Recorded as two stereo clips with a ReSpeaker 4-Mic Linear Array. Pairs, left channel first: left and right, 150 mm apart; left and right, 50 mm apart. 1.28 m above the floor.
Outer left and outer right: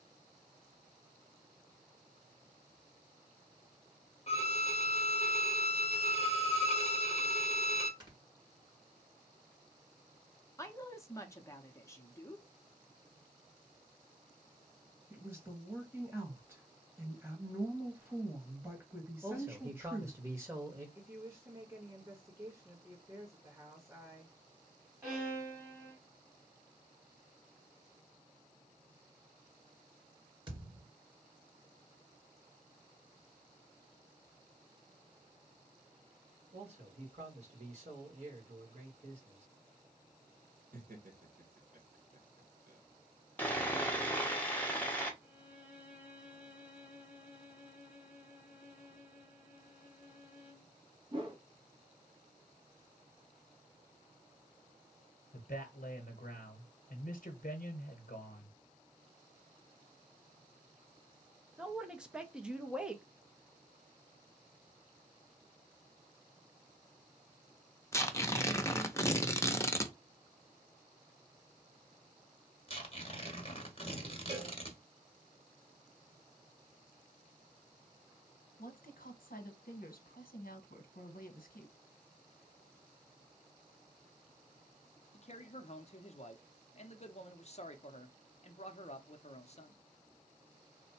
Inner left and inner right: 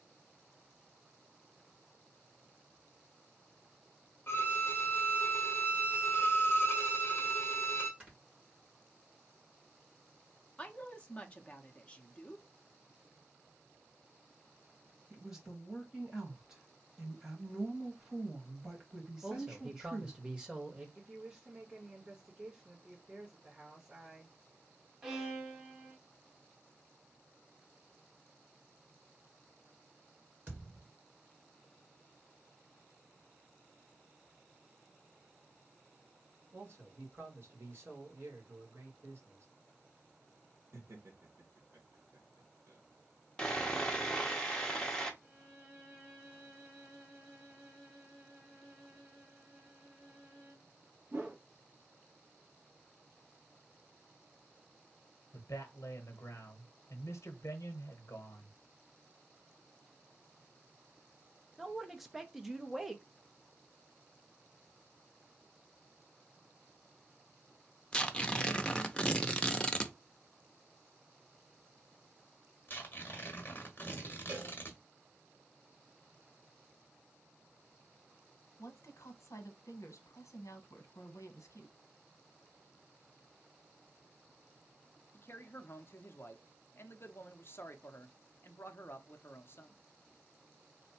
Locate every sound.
4.3 s a violin: 45° left (ahead or behind), 0.9 m
8.0 s snoring: 25° right (ahead or behind), 1.8 m
10.6 s a woman speaking: 20° left (ahead or behind), 0.7 m
15.1 s a woman speaking: 15° right (ahead or behind), 1.6 m
19.2 s a man speaking: 20° right (ahead or behind), 1.4 m
20.9 s a woman speaking: 20° right (ahead or behind), 1.4 m
25.0 s a violin: 15° right (ahead or behind), 1.7 m
30.5 s a thud: 30° right (ahead or behind), 2.5 m
36.5 s a man speaking: 50° right (ahead or behind), 1.6 m
40.7 s laughter: 65° right (ahead or behind), 1.1 m
43.4 s sawing: 10° left (ahead or behind), 0.8 m
45.2 s a violin: 10° right (ahead or behind), 1.7 m
51.1 s a whoosh: 35° right (ahead or behind), 0.9 m
55.3 s a man speaking: 60° left (ahead or behind), 0.9 m
61.6 s a man speaking: 5° right (ahead or behind), 0.6 m
67.9 s tearing paper: 20° left (ahead or behind), 0.5 m
72.7 s tearing paper: 40° left (ahead or behind), 1.2 m
74.3 s a cowbell: 25° right (ahead or behind), 2.5 m
78.6 s a woman speaking: 70° left (ahead or behind), 1.1 m
85.1 s a man speaking: 45° left (ahead or behind), 0.6 m